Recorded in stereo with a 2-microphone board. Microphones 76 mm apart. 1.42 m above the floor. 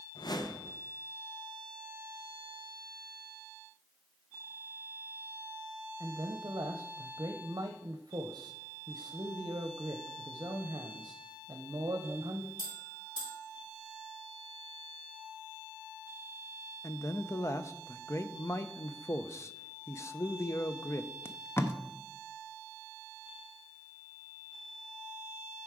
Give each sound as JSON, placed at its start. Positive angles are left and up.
{"t": 0.1, "sound": "a whoosh", "side_deg": 65, "distance_m": 0.8}
{"t": 6.0, "sound": "a man speaking", "side_deg": -55, "distance_m": 0.7}
{"t": 12.6, "sound": "a bell", "side_deg": 70, "distance_m": 3.5}
{"t": 16.8, "sound": "a man speaking", "side_deg": 40, "distance_m": 0.6}
{"t": 21.2, "sound": "tape being pulled", "side_deg": 35, "distance_m": 0.7}